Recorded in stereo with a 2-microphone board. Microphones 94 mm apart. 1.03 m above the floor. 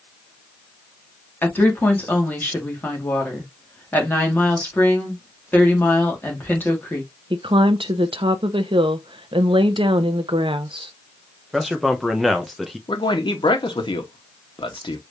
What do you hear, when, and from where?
1.4 s a woman speaking: 20° left (ahead or behind), 2 m
7.3 s a woman speaking: 75° right (ahead or behind), 0.8 m
11.5 s a man speaking: centre (ahead or behind), 0.8 m
12.9 s a man speaking: 65° left (ahead or behind), 1.1 m